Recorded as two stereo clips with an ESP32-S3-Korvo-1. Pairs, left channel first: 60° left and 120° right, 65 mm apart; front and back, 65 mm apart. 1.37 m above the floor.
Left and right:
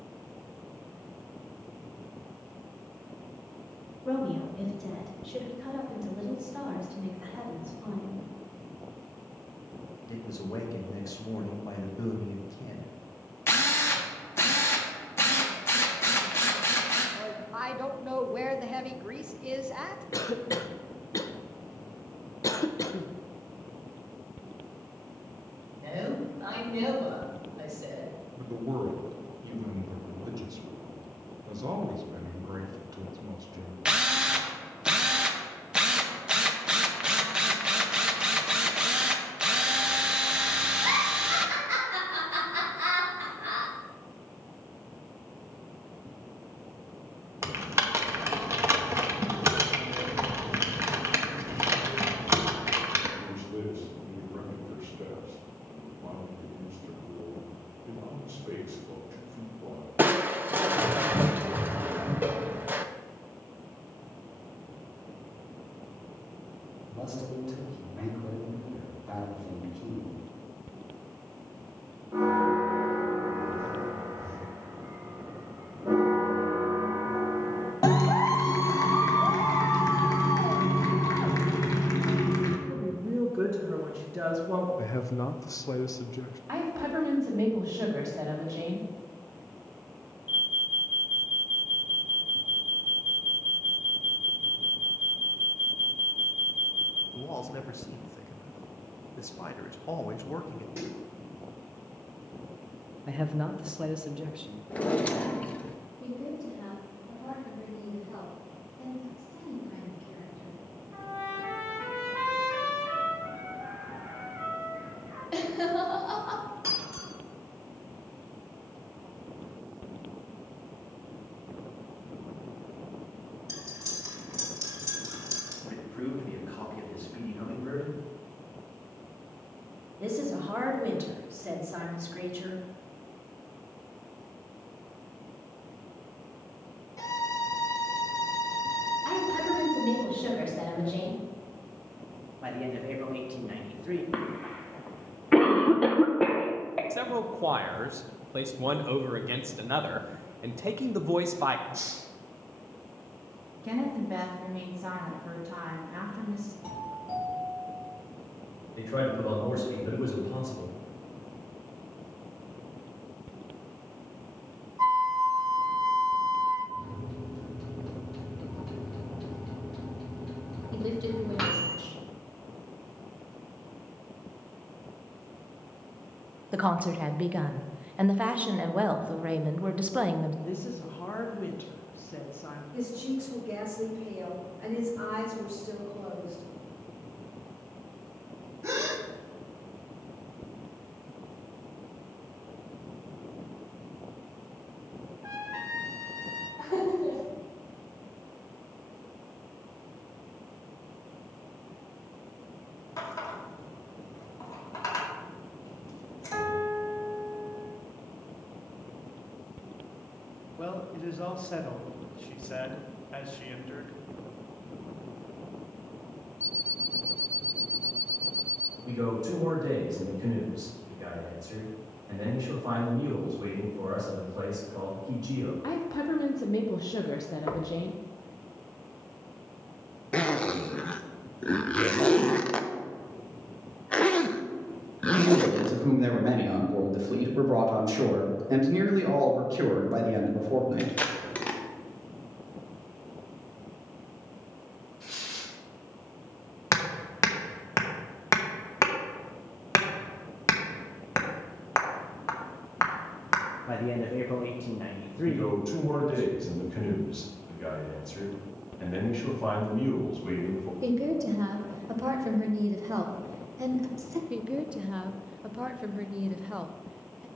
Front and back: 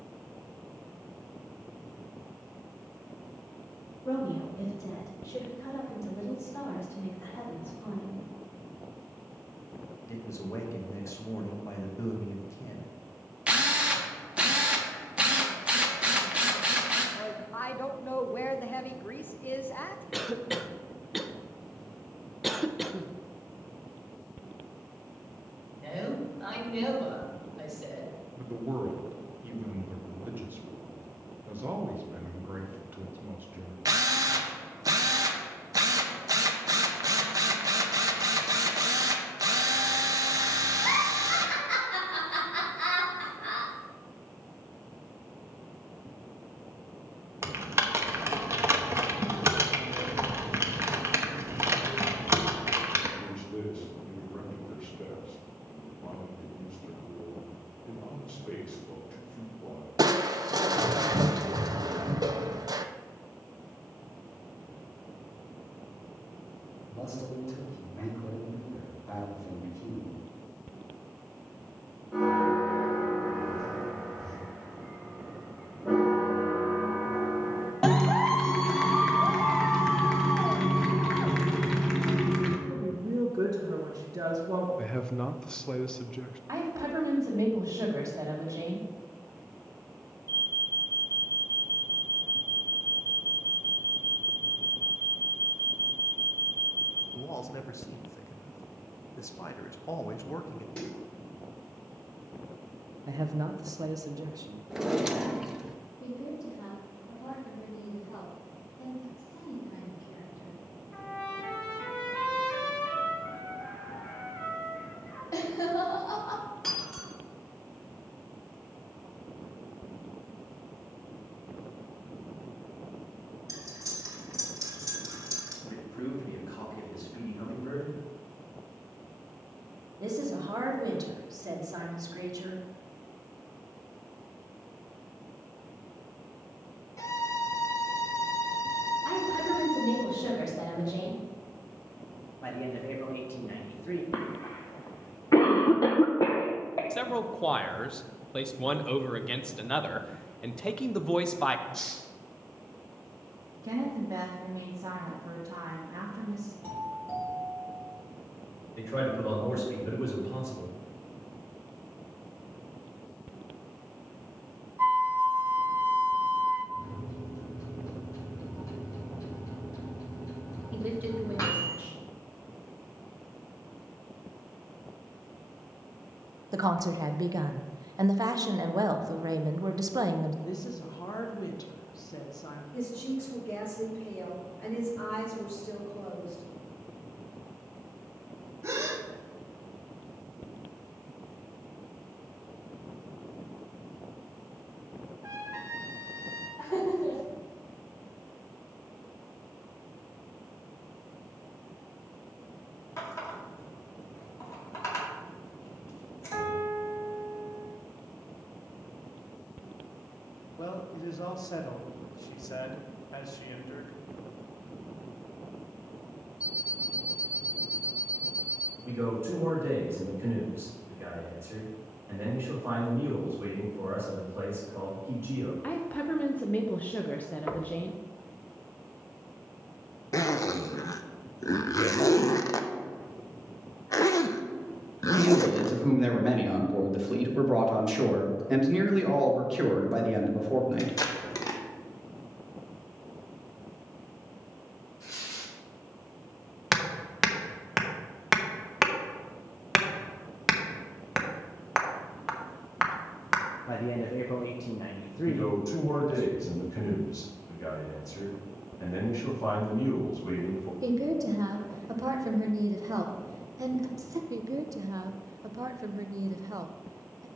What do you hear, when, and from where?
4.0 s a woman speaking: 20° right, 3 m; by 8.2 s 65° right, 3 m
10.1 s a man speaking: 35° left, 1.2 m
13.5 s a drill: 110° left, 1.1 m
17.1 s a woman speaking: 50° right, 0.6 m
20.1 s a cough: 90° left, 0.7 m
25.8 s a man speaking: 95° right, 2.5 m
28.4 s a man speaking: 125° right, 1.1 m
33.9 s a drill: 165° left, 0.9 m
40.8 s a giggle: 65° right, 4 m
47.4 s typing on a keyboard: 150° right, 0.9 m
53.2 s a man speaking: 75° right, 2 m
60.0 s crushing: straight behind, 0.5 m
66.9 s a man speaking: 40° right, 3.5 m
72.1 s a bell: 85° right, 1.3 m
77.8 s a clap: 80° left, 1.1 m
82.7 s a woman speaking: 170° right, 1.1 m
84.8 s a man speaking: 75° left, 0.6 m
86.5 s a woman speaking: 150° right, 2.5 m
90.3 s an alarm: straight behind, 1.0 m
97.2 s a man speaking: 25° left, 0.6 m
100.8 s a snare drum: 75° right, 2.5 m
103.1 s a man speaking: 165° left, 0.5 m
104.7 s a drawer: 105° left, 0.7 m
106.0 s a woman speaking: 15° right, 3.5 m
110.9 s a trumpet: 65° right, 2.5 m
115.3 s laughter: 25° right, 1.6 m
116.6 s breaking glass: 80° right, 3 m
123.5 s cutlery clinking: 155° right, 2.0 m
125.6 s a man speaking: 5° right, 2.5 m
130.0 s a woman speaking: 170° right, 1.6 m
137.0 s a violin: 30° left, 0.7 m
139.1 s a woman speaking: 10° right, 3 m
142.4 s a man speaking: 50° right, 1.9 m
144.1 s a cough: 20° right, 0.7 m
146.9 s a man speaking: 80° right, 0.6 m
151.7 s a hiss: 85° right, 1.0 m
153.6 s a woman speaking: 175° right, 1.2 m
156.6 s a doorbell: 55° right, 3.5 m
158.8 s a man speaking: 35° left, 3 m
164.8 s a flute: 120° right, 0.8 m
166.7 s a microwave: 25° right, 2.5 m
170.7 s a woman speaking: 115° right, 1.8 m
176.5 s a woman speaking: 170° left, 0.6 m
180.4 s a woman speaking: 5° left, 1.0 m
182.7 s a woman speaking: 60° right, 3.5 m
188.6 s a gasp: 150° right, 1.1 m
195.2 s a trumpet: 150° right, 1.2 m
196.6 s laughter: 45° left, 2 m
203.0 s a running tap: 35° left, 2 m
206.3 s a piano: 165° right, 1.8 m
210.6 s a man speaking: 10° right, 1.0 m
216.4 s an alarm clock: 125° right, 0.5 m
218.8 s a man speaking: 130° right, 1.9 m
225.6 s a woman speaking: 60° left, 0.6 m
227.5 s knocking: 70° left, 0.6 m
230.1 s a zipper: 5° right, 0.5 m
235.2 s a man speaking: 100° right, 1.8 m
240.8 s tape being pulled: 5° right, 0.9 m
245.0 s tearing paper: 25° right, 3.5 m
246.7 s hammering: 90° left, 0.9 m
253.7 s a man speaking: 10° left, 0.7 m
255.2 s a man speaking: 20° right, 2.5 m
260.8 s a woman speaking: 155° right, 1.0 m
264.3 s a woman speaking: 170° left, 0.6 m